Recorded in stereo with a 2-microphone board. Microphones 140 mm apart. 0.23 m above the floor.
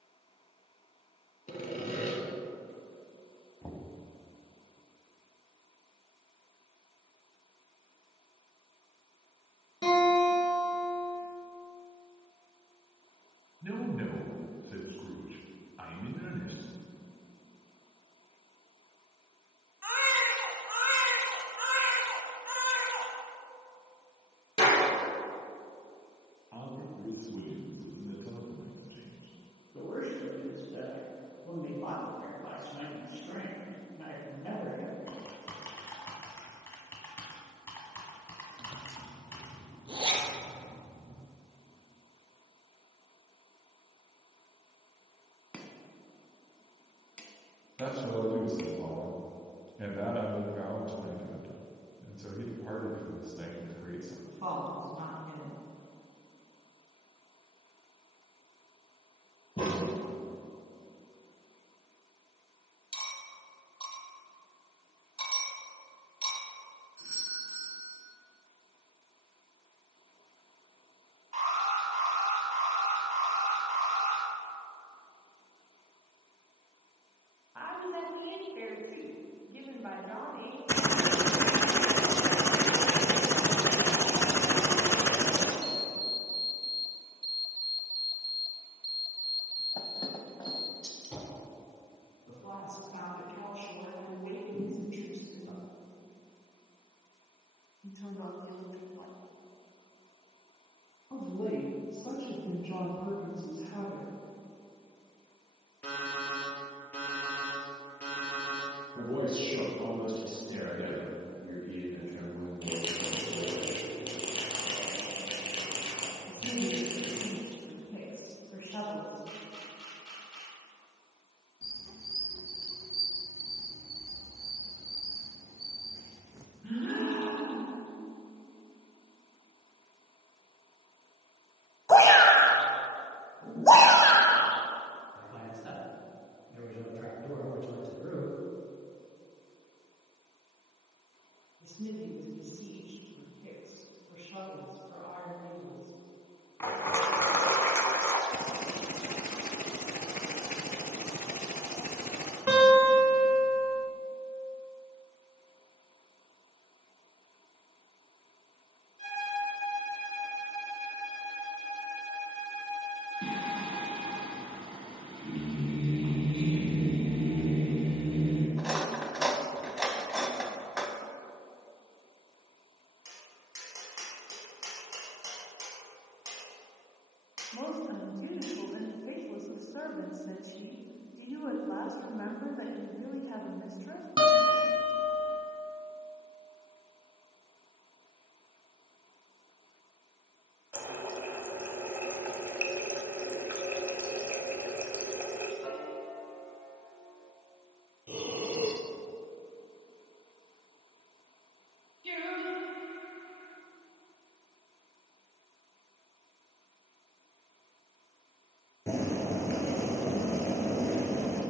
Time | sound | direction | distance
1.5 | sawing | 65° left (ahead or behind) | 1.3 m
3.6 | knocking | 15° left (ahead or behind) | 0.9 m
9.8 | a guitar | 30° left (ahead or behind) | 2.5 m
13.6 | a man speaking | 10° right (ahead or behind) | 1.0 m
19.8 | a baby crying | 15° right (ahead or behind) | 1.4 m
24.6 | a clap | 40° left (ahead or behind) | 3 m
26.5 | a man speaking | 15° right (ahead or behind) | 1.7 m
29.7 | a man speaking | 25° left (ahead or behind) | 1.9 m
35.1 | typing on a keyboard | 15° left (ahead or behind) | 1.1 m
38.6 | a zipper | 35° right (ahead or behind) | 0.9 m
45.5 | chopping | 10° left (ahead or behind) | 0.9 m
47.8 | a man speaking | 5° right (ahead or behind) | 1.1 m
54.2 | a woman speaking | 55° right (ahead or behind) | 1.7 m
59.6 | a crack | 40° left (ahead or behind) | 2.5 m
62.9 | cutlery clinking | 40° left (ahead or behind) | 0.7 m
67.0 | a doorbell | 20° right (ahead or behind) | 2.0 m
71.3 | an alarm | 55° right (ahead or behind) | 2.0 m
77.5 | a woman speaking | 15° right (ahead or behind) | 1.3 m
80.7 | typing on a keyboard | 20° left (ahead or behind) | 0.6 m
85.6 | an alarm clock | 35° left (ahead or behind) | 0.6 m
90.8 | a gunshot | 5° left (ahead or behind) | 2 m
92.3 | a woman speaking | 55° left (ahead or behind) | 2.5 m
94.5 | a thud | 40° left (ahead or behind) | 2 m
97.8 | a woman speaking | 20° left (ahead or behind) | 1.3 m
101.1 | a woman speaking | 30° left (ahead or behind) | 1.4 m
105.8 | an alarm clock | 15° left (ahead or behind) | 2.5 m
109.0 | a man speaking | 35° right (ahead or behind) | 1.8 m
110.8 | a man speaking | 45° right (ahead or behind) | 1.6 m
112.6 | a bell | 35° left (ahead or behind) | 1.5 m
116.3 | a woman speaking | 20° left (ahead or behind) | 1.3 m
119.3 | a camera shutter | 5° left (ahead or behind) | 2.5 m
121.6 | a squeak | 25° right (ahead or behind) | 1.2 m
126.6 | a gasp | 15° left (ahead or behind) | 2.5 m
131.9 | a shout | 25° left (ahead or behind) | 1.0 m
135.2 | a man speaking | centre (ahead or behind) | 1.9 m
141.6 | a woman speaking | 50° right (ahead or behind) | 2.5 m
146.6 | crushing | 20° left (ahead or behind) | 0.9 m
148.3 | typing on a keyboard | 85° left | 0.7 m
152.5 | a guitar | 15° right (ahead or behind) | 3 m
159.0 | a violin | 55° right (ahead or behind) | 2 m
163.2 | singing | 40° right (ahead or behind) | 1.1 m
168.6 | cutlery clinking | 5° right (ahead or behind) | 0.7 m
173.1 | tapping | 25° right (ahead or behind) | 2 m
177.5 | a woman speaking | 20° left (ahead or behind) | 1.0 m
184.2 | a guitar | 40° right (ahead or behind) | 1.1 m
190.7 | a running tap | 15° right (ahead or behind) | 0.7 m
195.6 | a piano | 10° left (ahead or behind) | 0.8 m
198.1 | breathing | 10° right (ahead or behind) | 0.8 m
202.0 | singing | 45° right (ahead or behind) | 1.1 m
208.9 | boiling | 20° left (ahead or behind) | 1.4 m